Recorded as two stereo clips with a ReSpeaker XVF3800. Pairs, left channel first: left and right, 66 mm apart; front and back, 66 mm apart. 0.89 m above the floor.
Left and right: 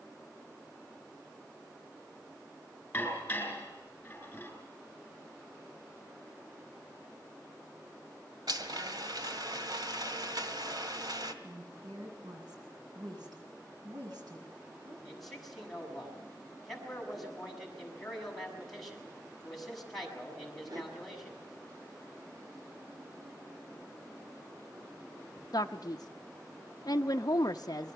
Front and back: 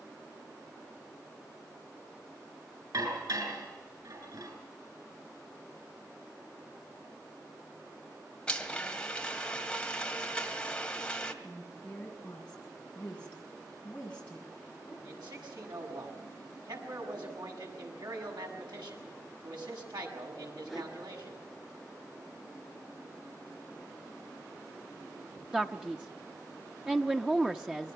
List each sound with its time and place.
2.9 s dishes clattering: 155° left, 8 m
8.5 s a blender: 75° right, 2.0 m
11.4 s a woman speaking: 75° right, 8.5 m
15.0 s a man speaking: straight behind, 7 m
20.6 s a whoosh: 90° right, 2.5 m
25.5 s a man speaking: 105° left, 0.7 m